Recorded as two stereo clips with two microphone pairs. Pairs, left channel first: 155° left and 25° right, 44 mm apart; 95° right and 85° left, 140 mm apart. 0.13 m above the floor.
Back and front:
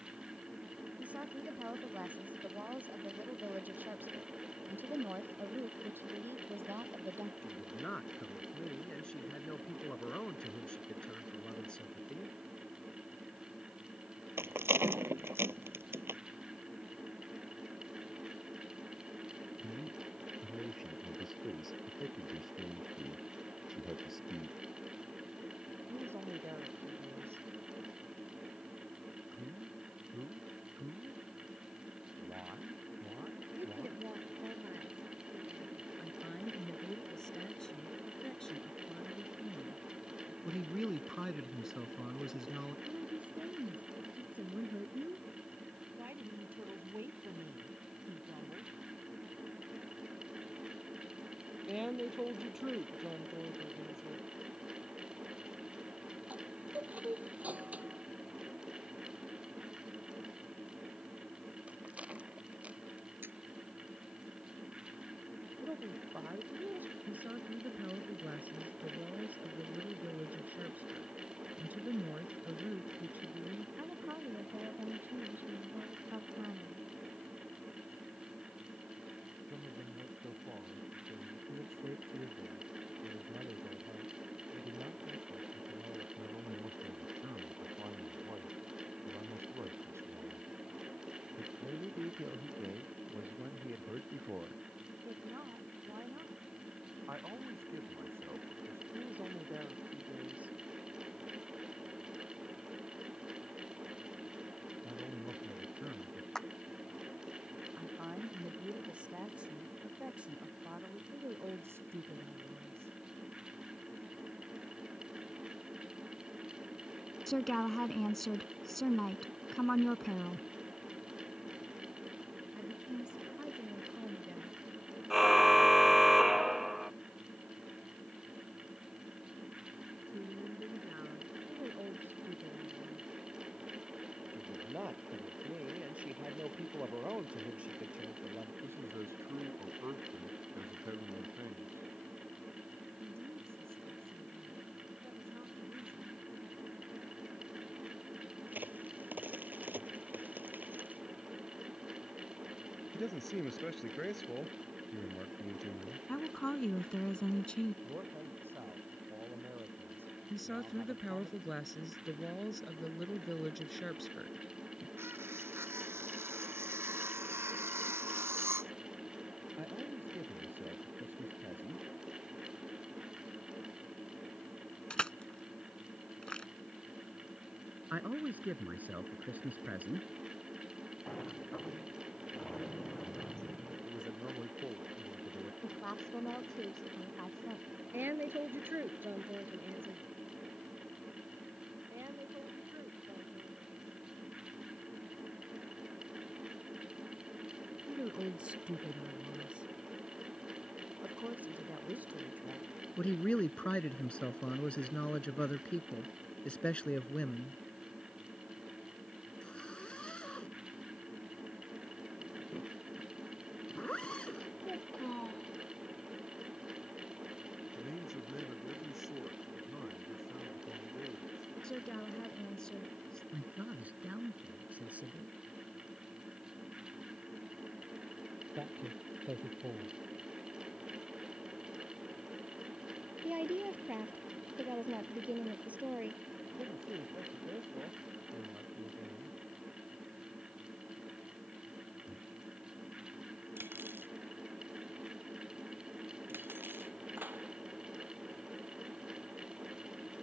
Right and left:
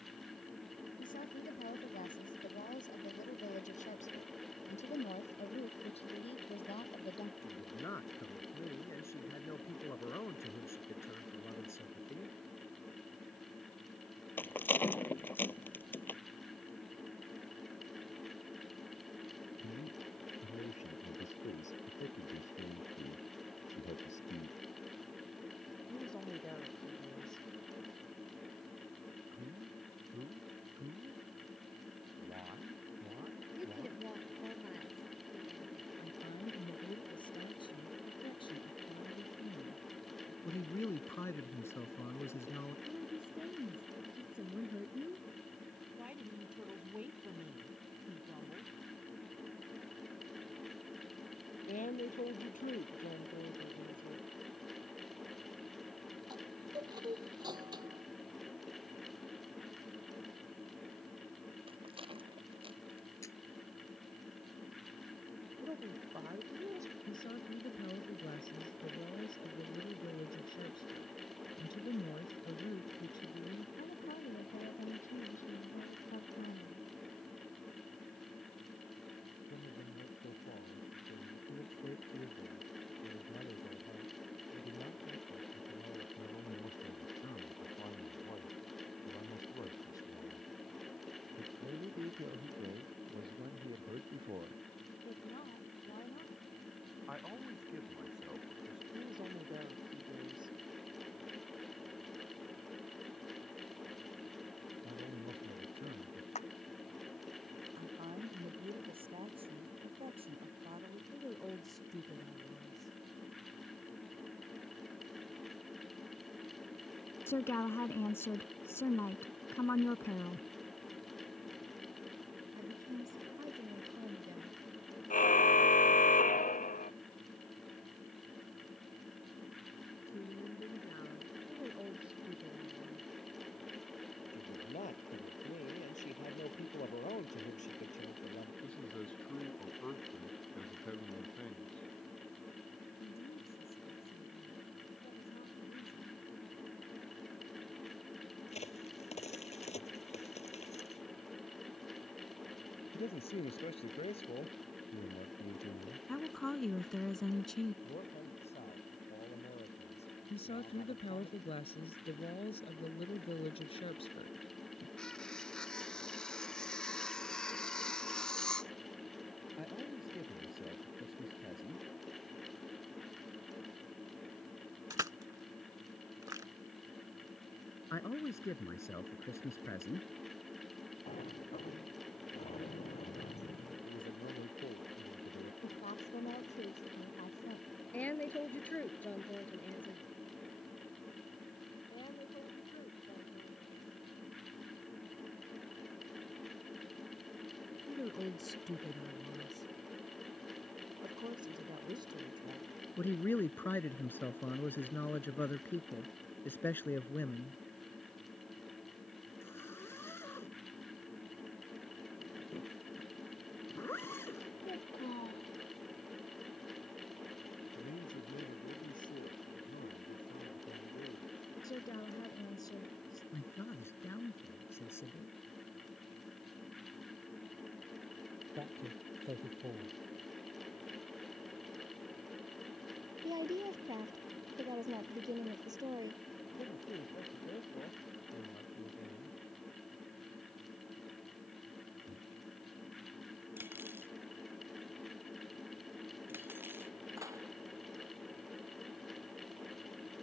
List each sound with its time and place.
1.0 s a woman speaking: 85° right; by 7.3 s 45° right
7.4 s a man speaking: 155° right
14.4 s a rattle: 20° right
19.6 s a man speaking: 110° right
25.9 s a woman speaking: 10° right
29.3 s a man speaking: 20° left
33.6 s a woman speaking: straight ahead
36.0 s a woman speaking: 135° right
40.4 s a man speaking: 70° right
42.9 s a woman speaking: 5° left
46.0 s a woman speaking: 5° left
51.7 s a woman speaking: 105° right
56.3 s a chime: 25° left
61.7 s a rattle: 35° left
63.2 s a camera shutter: 30° right
65.6 s a woman speaking: 20° left
67.1 s a woman speaking: 55° right
73.8 s a woman speaking: 70° right
79.5 s a man speaking: 75° right
81.5 s a man speaking: 35° right
86.2 s a man speaking: 30° right
91.4 s a man speaking: 25° left
95.0 s a woman speaking: 45° right
97.1 s a man speaking: straight ahead
98.9 s a woman speaking: 30° left
104.8 s a man speaking: 35° left
106.3 s a clap: 130° right
107.8 s a woman speaking: 35° left
111.1 s a woman speaking: 5° right
117.3 s a woman speaking: 130° right
122.5 s a woman speaking: 35° left
125.1 s a car horn: 110° right
130.1 s a woman speaking: 50° right
131.5 s a woman speaking: straight ahead
134.3 s a man speaking: 85° right
138.6 s a man speaking: 15° right
143.0 s a woman speaking: 55° right
148.5 s a crack: 65° right
152.9 s a man speaking: 120° right
156.1 s a woman speaking: straight behind
157.8 s a man speaking: 55° right
160.3 s a woman speaking: 115° right
165.0 s cutlery clinking: 10° right
169.6 s a man speaking: straight ahead
174.9 s crushing: 105° left
177.9 s a man speaking: 40° right
181.1 s a sliding door: 135° right
183.8 s a man speaking: 100° right
185.6 s a woman speaking: 130° right
187.9 s a woman speaking: 20° right
191.9 s a woman speaking: 40° right
197.9 s a woman speaking: 5° right
201.0 s a woman speaking: 25° left
203.0 s a man speaking: 160° right
209.4 s a zipper: 155° right
214.6 s a child speaking: 140° right
217.8 s a man speaking: 110° right
221.6 s a woman speaking: 145° right
223.3 s a man speaking: 35° right
228.6 s a man speaking: 20° left
233.2 s a woman speaking: 25° left
236.5 s a man speaking: 35° right
242.1 s a microwave: 40° left
243.6 s cutlery clinking: 10° left
247.2 s dishes clattering: 15° left